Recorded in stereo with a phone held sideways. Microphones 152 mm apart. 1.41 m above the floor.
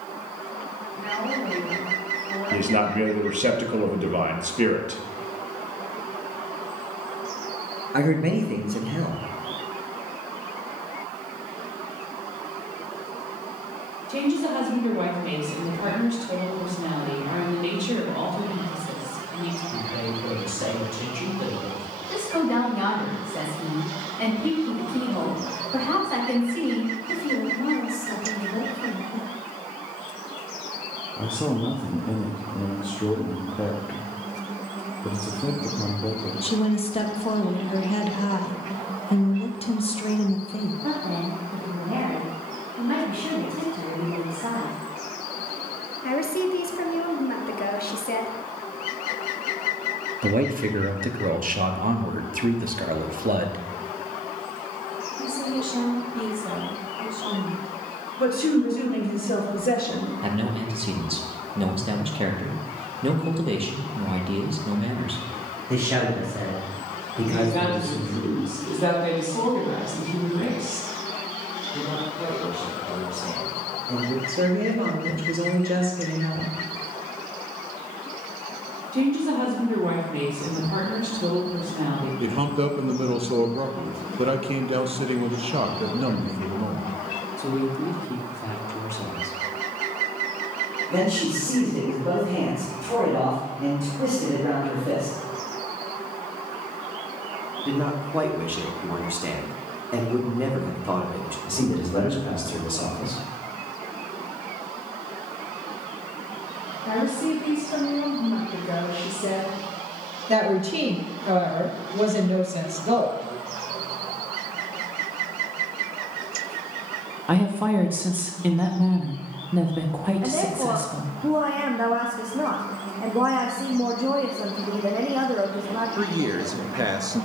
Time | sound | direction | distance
0.9 | a woman speaking | 10° left (ahead or behind) | 3 m
2.5 | a man speaking | 55° right (ahead or behind) | 0.7 m
7.9 | a man speaking | 90° right | 0.7 m
14.1 | a woman speaking | 50° right (ahead or behind) | 2 m
19.7 | a man speaking | 70° right (ahead or behind) | 2.5 m
22.0 | a woman speaking | 15° left (ahead or behind) | 3 m
27.1 | a woman speaking | 50° left (ahead or behind) | 2 m
31.2 | a man speaking | 10° left (ahead or behind) | 0.7 m
36.4 | a woman speaking | 40° left (ahead or behind) | 0.8 m
40.8 | a woman speaking | 70° right (ahead or behind) | 1.5 m
46.0 | a woman speaking | 80° left | 0.7 m
50.2 | a man speaking | 65° right (ahead or behind) | 0.6 m
55.2 | a woman speaking | 35° right (ahead or behind) | 1.8 m
58.2 | a woman speaking | 80° left | 1.3 m
60.2 | a man speaking | 40° right (ahead or behind) | 0.9 m
65.7 | a man speaking | 20° right (ahead or behind) | 2.5 m
67.2 | a woman speaking | 35° left (ahead or behind) | 3.5 m
71.7 | a man speaking | 10° right (ahead or behind) | 2 m
74.3 | a woman speaking | 80° right | 1.4 m
78.9 | a woman speaking | 65° right (ahead or behind) | 1.2 m
82.2 | a man speaking | 40° right (ahead or behind) | 0.5 m
87.4 | a man speaking | 15° left (ahead or behind) | 1.0 m
90.9 | a man speaking | 25° right (ahead or behind) | 3 m
97.7 | a man speaking | 15° right (ahead or behind) | 1.0 m
101.5 | a man speaking | 35° left (ahead or behind) | 1.8 m
106.8 | a woman speaking | 65° left (ahead or behind) | 1.4 m
110.3 | a woman speaking | 45° right (ahead or behind) | 1.1 m
117.3 | a woman speaking | 10° right (ahead or behind) | 0.9 m
120.2 | a woman speaking | 25° right (ahead or behind) | 0.6 m
126.0 | a man speaking | 25° right (ahead or behind) | 0.5 m